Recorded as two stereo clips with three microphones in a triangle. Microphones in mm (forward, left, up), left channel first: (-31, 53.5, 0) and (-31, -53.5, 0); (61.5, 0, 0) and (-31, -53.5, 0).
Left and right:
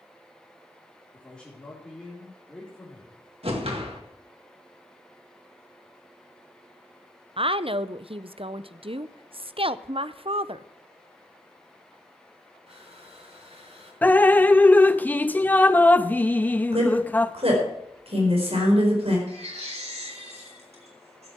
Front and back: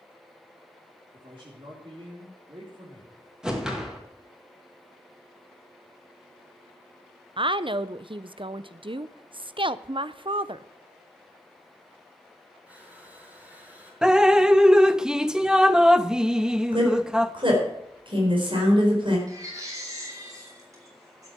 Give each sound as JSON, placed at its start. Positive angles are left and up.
{"t": 1.1, "sound": "a man speaking", "azimuth_deg": 170, "distance_m": 3.5}
{"t": 3.4, "sound": "a whoosh", "azimuth_deg": -65, "distance_m": 2.0}
{"t": 7.4, "sound": "a woman speaking", "azimuth_deg": -115, "distance_m": 0.5}
{"t": 12.7, "sound": "crushing", "azimuth_deg": -75, "distance_m": 3.0}
{"t": 14.0, "sound": "dripping", "azimuth_deg": 135, "distance_m": 0.5}
{"t": 16.7, "sound": "a woman speaking", "azimuth_deg": -115, "distance_m": 4.5}
{"t": 19.3, "sound": "a baby crying", "azimuth_deg": -90, "distance_m": 4.5}